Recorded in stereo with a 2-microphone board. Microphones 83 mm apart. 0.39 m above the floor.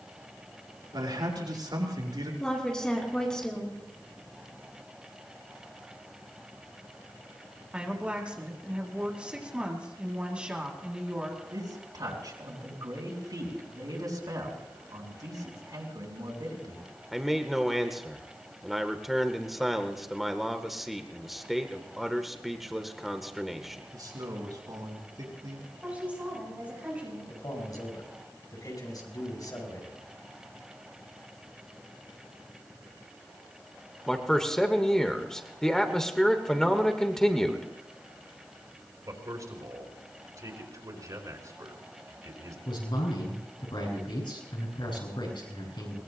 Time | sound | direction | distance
0.9 | a man speaking | 65° right (ahead or behind) | 5 m
2.4 | a woman speaking | 10° left (ahead or behind) | 3.5 m
7.7 | a woman speaking | 15° right (ahead or behind) | 3 m
11.5 | a man speaking | 60° right (ahead or behind) | 4 m
17.1 | a man speaking | 5° right (ahead or behind) | 1.0 m
23.9 | a man speaking | 55° right (ahead or behind) | 3.5 m
25.8 | a woman speaking | 20° right (ahead or behind) | 9 m
27.3 | a man speaking | 55° left (ahead or behind) | 4 m
34.1 | a man speaking | 5° left (ahead or behind) | 1.2 m
39.0 | a man speaking | 50° right (ahead or behind) | 4 m
42.6 | a man speaking | 75° left (ahead or behind) | 7 m